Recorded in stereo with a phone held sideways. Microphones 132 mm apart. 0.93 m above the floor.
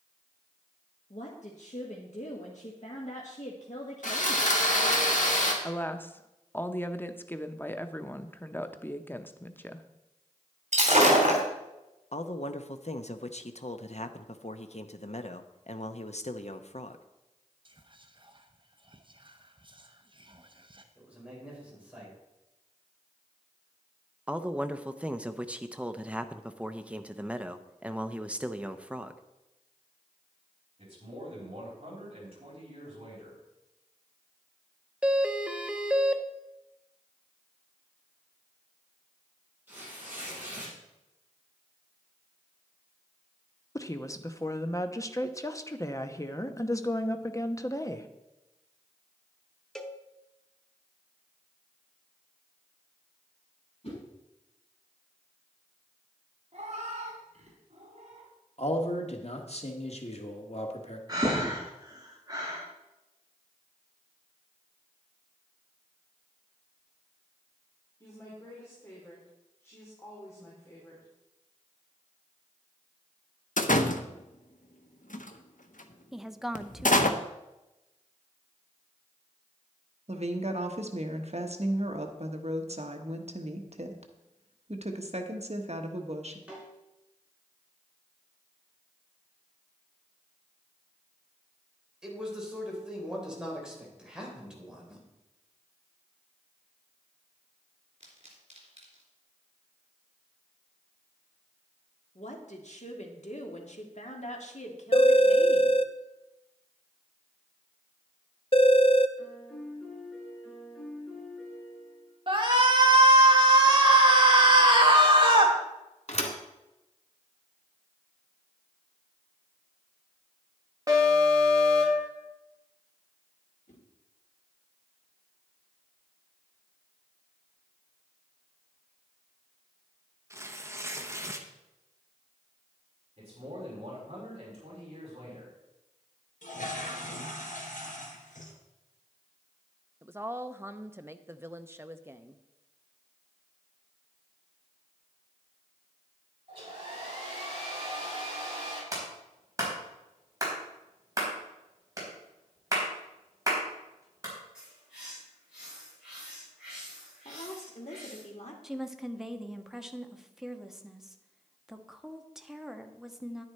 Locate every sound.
1.1 s a woman speaking: 65° left (ahead or behind), 1.4 m
4.0 s sawing: 75° left (ahead or behind), 2.0 m
5.6 s a woman speaking: 15° left (ahead or behind), 0.7 m
10.7 s breaking glass: 60° right (ahead or behind), 3 m
12.1 s a man speaking: 60° left (ahead or behind), 0.7 m
17.6 s whispering: 40° right (ahead or behind), 0.7 m
20.9 s a man speaking: 10° right (ahead or behind), 5 m
24.3 s a man speaking: 10° right (ahead or behind), 0.6 m
30.8 s a man speaking: 45° right (ahead or behind), 4.5 m
35.0 s a doorbell: 5° right (ahead or behind), 0.7 m
39.7 s tearing paper: 15° right (ahead or behind), 7 m
43.8 s a woman speaking: 25° left (ahead or behind), 0.9 m
49.8 s a cowbell: 5° left (ahead or behind), 0.9 m
53.8 s a whoosh: 50° left (ahead or behind), 5 m
56.5 s a cat meowing: 55° right (ahead or behind), 3.5 m
58.6 s a man speaking: 55° left (ahead or behind), 1.5 m
61.1 s breathing: 30° right (ahead or behind), 3 m
68.0 s a woman speaking: 20° left (ahead or behind), 3.5 m
73.6 s a door slam: 80° left, 0.8 m
76.1 s a woman speaking: centre (ahead or behind), 0.6 m
80.1 s a woman speaking: 55° right (ahead or behind), 1.2 m
86.5 s a snare drum: 10° right (ahead or behind), 4.5 m
92.0 s a man speaking: 5° right (ahead or behind), 3.5 m
98.0 s a pop: 55° right (ahead or behind), 3.5 m
102.2 s a woman speaking: 65° left (ahead or behind), 1.8 m
104.9 s a phone ringing: 45° left (ahead or behind), 0.6 m
109.2 s a piano: centre (ahead or behind), 5 m
112.3 s a shout: 40° right (ahead or behind), 2.5 m
116.1 s a thud: 55° left (ahead or behind), 1.7 m
120.9 s an alarm: 25° right (ahead or behind), 2 m
123.7 s a whoosh: 85° left, 2.5 m
130.3 s tearing paper: 20° right (ahead or behind), 1.0 m
133.2 s a man speaking: 50° right (ahead or behind), 6 m
136.4 s a toilet flushing: 75° left (ahead or behind), 2.5 m
140.0 s a woman speaking: 15° right (ahead or behind), 0.6 m
146.5 s a hair dryer: 45° right (ahead or behind), 5.5 m
148.9 s a clap: 25° right (ahead or behind), 4.5 m
154.6 s a bird: 5° right (ahead or behind), 7 m
157.2 s a woman speaking: 60° left (ahead or behind), 2 m
158.6 s a woman speaking: 5° right (ahead or behind), 1.1 m